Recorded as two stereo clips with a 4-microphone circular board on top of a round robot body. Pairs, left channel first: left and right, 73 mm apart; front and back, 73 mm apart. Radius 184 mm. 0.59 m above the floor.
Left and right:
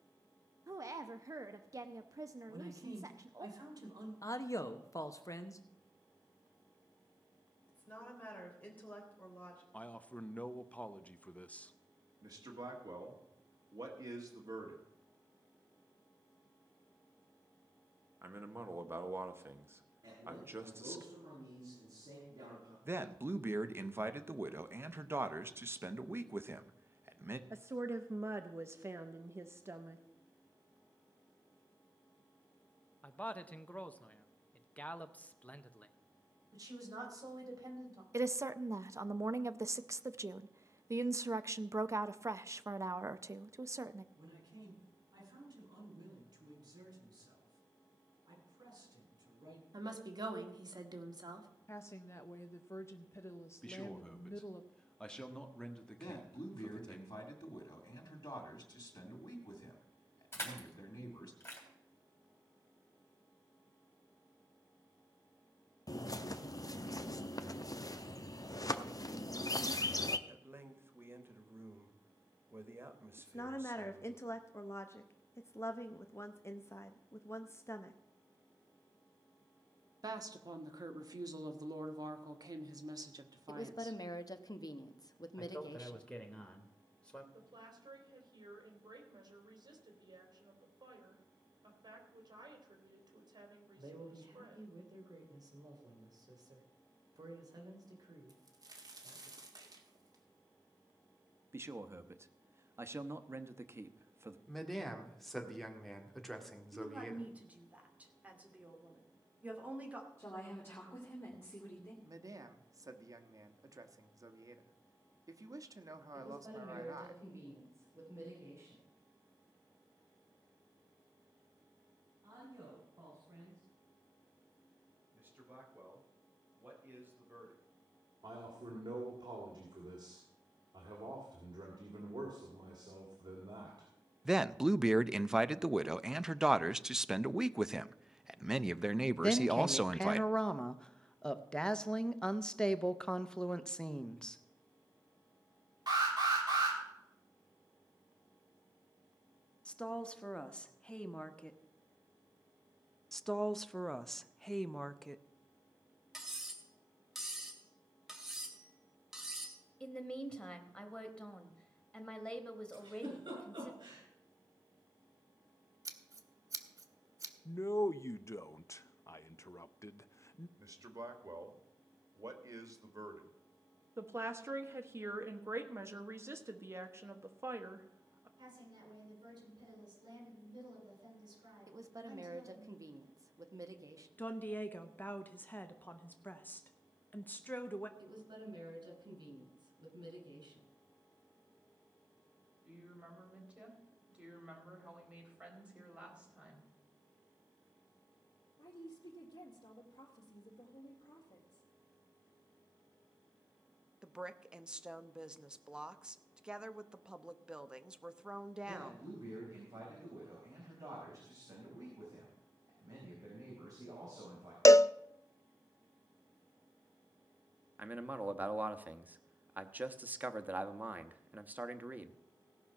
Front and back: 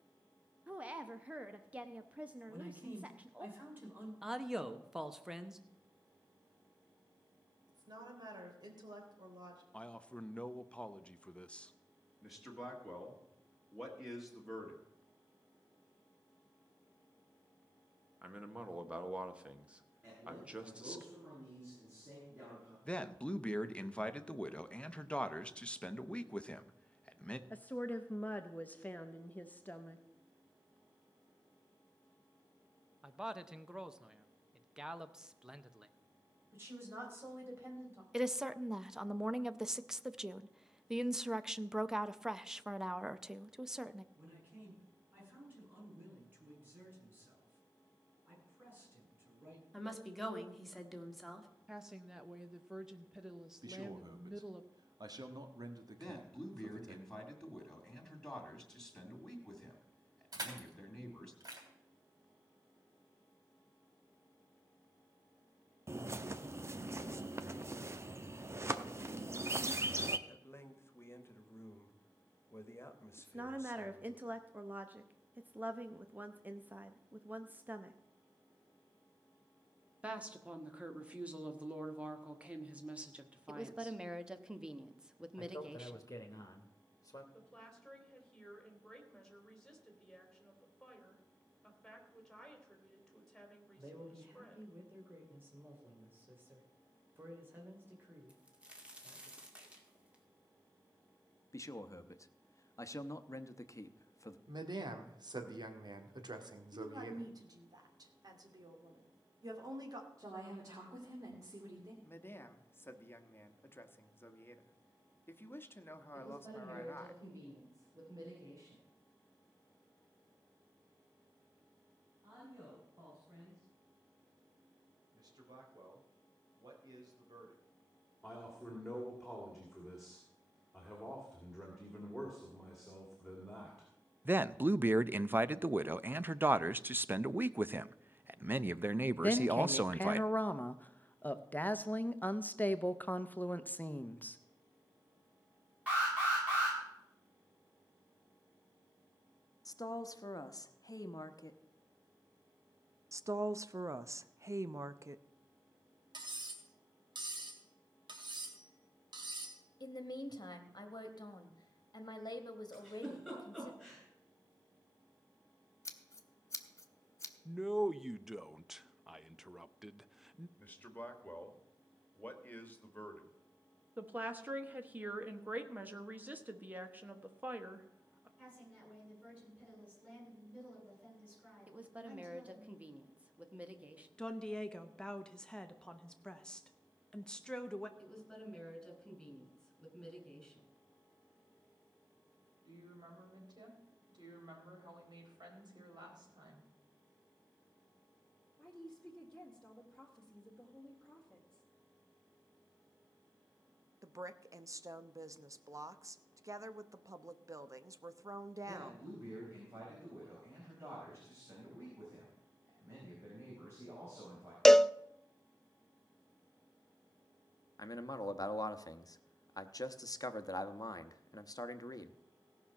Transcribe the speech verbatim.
Who ever heard of getting a prisoner when loose in such an old... I found him un... Adio, false friends. It's not a matter of intellect or logic. I offer no apology for this. Mister Blackwell, what is the verdict? I'm in a muddle about a lot of things. I'm just Then Bluebeard invited the widow and her daughters to spend a week with him. At mid a sort of mud was found in his stomach. I bought it in Grosnoyer. It gallops splendidly. But she was not solely dependent on it. It is certain that, on the morning of the sixth of June, the insurrection broke out afresh for an hour or two, to a certain extent. When I came, I found him unwilling to exert himself. I pressed him to write... I must be going, he said to himself. Passing that way, the virgin pitiless be land sure, in the middle of... I shall not render the... Then Bluebeard invited the widow and her daughters to spend a week with him, and many of their neighbors... entered a room where the atmosphere... It's not a matter of intellect or logic. It's loving with one's inside, with one's stomach. Fast upon the curt refusal of the Lord of Arkle came his message of defiance. It was but a marriage of convenience, with mitigation. I felt that I was getting on. So I... The plastering had here in great measure resisted the action of the fire, a fact which I attributed to its having recently spread. They will be spread. Happy with their greatness and loveliness, sister, for it is heaven's decree. Be sure, Herbert, I shall not render the keep for the... Madame, said the young man, addressing Zobeida. You do not need to do that, answered the old woman. You have only got... Shall I have a talk with him and see what he thinks? Madame, said the young man, addressing Zobeida, if you wish to know how I lost my right eye... convenience, with mitigation. Adio, false friends. Mister Blackwell, what is the verdict? I offer no apology for this. I have often dreamt even worse of myself than that. Then Bluebeard invited the widow and her daughters to spend a week with him, and many of their neighbors then he came also a invited. Panorama of dazzling, unstable, confluent scenes. Stalls for us, Haymarket. Stalls for us, Haymarket. In the meantime, I worked on, and my labor was already considerable. No, you don't, I interrupted. Mister Blackwell, what is the verdict? The plastering had here in great measure resisted the action of the fire. Passing that way in the virgin pitiless land in the middle of the thing described. It was but a marriage of convenience, with mitigation. Don Diego bowed his head upon his breast, and strode away. It was but a marriage of convenience, with mitigation. Do you remember, Mitya? Do you remember how we made friends here last time? Why do you speak against all the prophecies of the holy prophets? The brick and stone business blocks, together with the public buildings, were thrown down. Then Bluebeard invited the widow and her daughters to spend a week with him. And many of their neighbors he also invited. I'm in a muddle about a lot of things. I've just discovered that I have a mind, and I'm starting to read.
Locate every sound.
0.7 s a woman speaking: 115° right, 0.9 m
2.5 s a man speaking: 115° right, 3 m
4.2 s a man speaking: 100° left, 1.1 m
7.7 s a woman speaking: 160° left, 3.5 m
9.7 s a man speaking: 50° left, 0.9 m
12.2 s a man speaking: 95° right, 1.9 m
18.2 s a man speaking: 115° right, 1.4 m
20.0 s a man speaking: 110° right, 8.5 m
22.9 s a man speaking: 65° right, 1.1 m
27.5 s a woman speaking: 60° right, 0.9 m
33.0 s a man speaking: 115° left, 1.0 m
36.5 s a woman speaking: 125° right, 3.5 m
38.1 s a woman speaking: 100° right, 0.8 m
44.1 s a man speaking: 115° right, 7.5 m
49.7 s a woman speaking: 90° right, 2 m
51.7 s a woman speaking: 100° left, 0.9 m
53.6 s a man speaking: 165° left, 1.8 m
56.0 s a man speaking: 80° left, 2.5 m
60.3 s crushing: 145° left, 3.5 m
65.9 s a bird: 125° left, 0.8 m
70.3 s a man speaking: 45° right, 1.7 m
73.2 s a woman speaking: 125° left, 0.9 m
80.0 s a woman speaking: 110° right, 1.6 m
83.5 s a woman speaking: 100° left, 1.1 m
85.4 s a man speaking: 20° left, 1.5 m
87.3 s a woman speaking: 85° right, 3 m
93.8 s a man speaking: 120° right, 2.5 m
98.3 s a crack: 110° right, 2.5 m
101.5 s a man speaking: 40° right, 1.0 m
104.5 s a man speaking: 175° left, 1.8 m
106.7 s a woman speaking: 160° right, 3 m
110.2 s a woman speaking: 145° left, 3 m
112.0 s a man speaking: 55° right, 1.2 m
116.1 s a woman speaking: 140° right, 4 m
122.2 s a man speaking: 130° right, 5.5 m
125.1 s a man speaking: 155° right, 3.5 m
128.2 s a man speaking: 90° right, 2.5 m
134.2 s a man speaking: 165° right, 0.6 m
139.2 s a woman speaking: 25° left, 1.0 m
145.9 s an alarm: 110° right, 8 m
149.7 s a woman speaking: 15° left, 1.1 m
153.1 s a woman speaking: 175° left, 0.8 m
156.1 s cutlery clinking: 175° right, 2 m
159.8 s a woman speaking: 15° left, 1.3 m
162.7 s a giggle: 100° right, 8.5 m
165.8 s scissors: 50° right, 1.0 m
167.4 s a man speaking: 95° left, 0.6 m
170.6 s a man speaking: 65° right, 2.0 m
174.0 s a woman speaking: 125° right, 1.4 m
178.4 s a woman speaking: 105° right, 9 m
181.7 s a woman speaking: 115° right, 1.5 m
184.2 s a woman speaking: 65° left, 1.2 m
188.0 s a woman speaking: 85° right, 5 m
192.7 s a woman speaking: 165° right, 4.5 m
198.6 s a woman speaking: 75° left, 1.8 m
204.0 s a woman speaking: 165° right, 1.0 m
208.6 s a man speaking: 125° right, 4.5 m
214.7 s a cowbell: 80° left, 0.5 m
217.8 s a man speaking: 25° right, 1.0 m